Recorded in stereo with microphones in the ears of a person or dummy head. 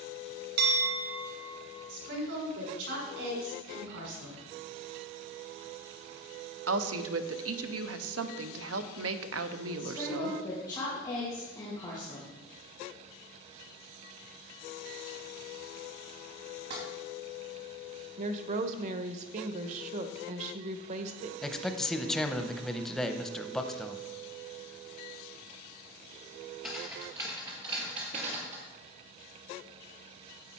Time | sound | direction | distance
0.6 | a clink | 75° right (ahead or behind) | 4.5 m
1.9 | a woman speaking | 85° right | 5.5 m
6.7 | a woman speaking | 80° right | 0.9 m
9.8 | a woman speaking | 25° left (ahead or behind) | 2.5 m
16.7 | tapping | 60° right (ahead or behind) | 4 m
18.2 | a woman speaking | 45° right (ahead or behind) | 1.0 m
21.4 | a man speaking | centre (ahead or behind) | 0.8 m
26.6 | footsteps | 5° right (ahead or behind) | 1.8 m